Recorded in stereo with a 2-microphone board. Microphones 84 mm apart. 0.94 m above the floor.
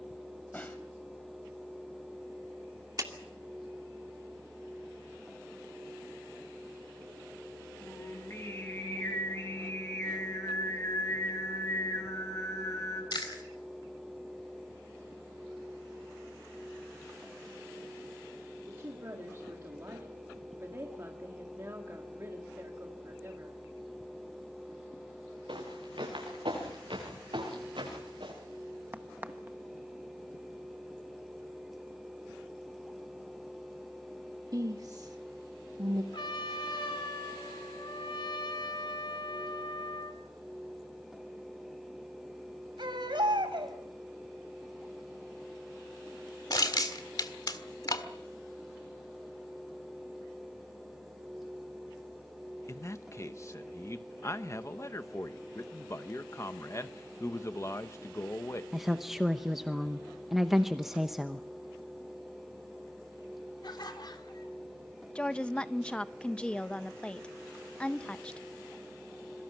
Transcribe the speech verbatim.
Peace in the In that case, said he, I have a letter for you, written by your comrade, who was obliged to go away. I felt sure he was wrong, and I ventured to say so. George's mutton chop congealed on the plate, untouched.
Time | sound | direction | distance
0.5 | a snare drum | 20° left (ahead or behind) | 2.5 m
3.0 | a clap | 45° right (ahead or behind) | 2.5 m
7.8 | singing | 35° left (ahead or behind) | 4 m
13.1 | chewing | 60° left (ahead or behind) | 4 m
18.7 | a woman speaking | 35° right (ahead or behind) | 2.5 m
25.5 | footsteps | 85° right | 7 m
28.9 | a crack | 25° right (ahead or behind) | 1.2 m
34.5 | a woman speaking | 45° right (ahead or behind) | 1.3 m
36.1 | a trumpet | 75° left (ahead or behind) | 3.5 m
42.8 | a baby crying | 70° right (ahead or behind) | 3 m
46.5 | crushing | 55° left (ahead or behind) | 1.6 m
52.7 | a man speaking | 35° left (ahead or behind) | 1.0 m
58.7 | a woman speaking | 5° right (ahead or behind) | 0.8 m
63.6 | laughter | 60° left (ahead or behind) | 3 m
65.2 | a woman speaking | 10° left (ahead or behind) | 0.7 m